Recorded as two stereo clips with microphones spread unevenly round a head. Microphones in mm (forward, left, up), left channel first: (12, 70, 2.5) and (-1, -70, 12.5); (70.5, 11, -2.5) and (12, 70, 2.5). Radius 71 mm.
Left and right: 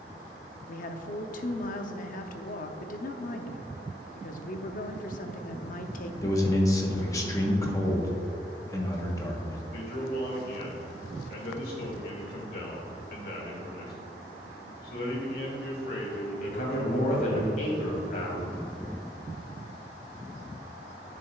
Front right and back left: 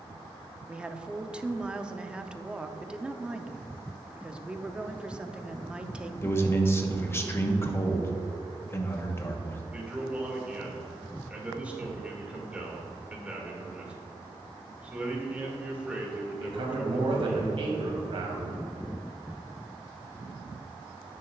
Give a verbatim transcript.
We had a full two miles and a half to walk, but did not mind it, because we were going for something that might take... There was an instant of extreme cold and utter darkness. They drove on again, and then the snow began to come down, and that energized him. So that he began to be afraid they would never... They covered more than an acre of ground.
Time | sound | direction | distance
0.7 | a woman speaking | 55° left | 0.7 m
6.2 | a man speaking | 15° left | 1.1 m
9.7 | a man speaking | 60° left | 2 m
16.4 | a man speaking | 120° left | 2 m